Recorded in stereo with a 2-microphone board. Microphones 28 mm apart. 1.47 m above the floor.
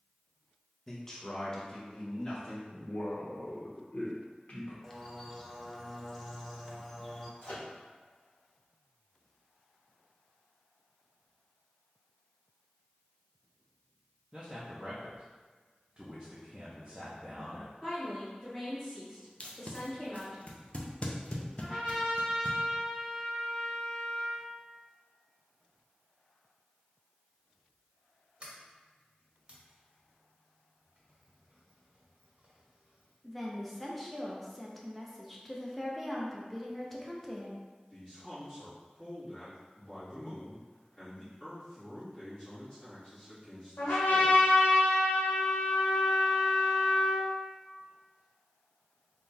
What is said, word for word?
They try to give me nothing. Well, it... Just after breakfast, to which the camp had sat down. Finally, the rain ceased. The sun came out. Then the Senshiro sent a message to the fair Bianca, bidding her to come to him. These humps are pulled at by the moon, and the earth rotates on its axis against the sun.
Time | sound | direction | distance
0.9 | a man speaking | 15° left (ahead or behind) | 0.7 m
2.7 | a man speaking | 55° left (ahead or behind) | 1.2 m
4.8 | a bird | 10° left (ahead or behind) | 0.5 m
7.4 | a microwave | 45° left (ahead or behind) | 1.4 m
14.3 | a man speaking | 20° right (ahead or behind) | 0.6 m
17.8 | a woman speaking | centre (ahead or behind) | 1.5 m
19.4 | tape being pulled | 45° left (ahead or behind) | 0.6 m
21.6 | a trumpet | 5° left (ahead or behind) | 1.8 m
28.4 | a sliding door | 35° right (ahead or behind) | 1.3 m
33.2 | a woman speaking | 5° left (ahead or behind) | 0.6 m
37.9 | a man speaking | 25° left (ahead or behind) | 1.5 m
43.8 | a trumpet | 85° left | 0.9 m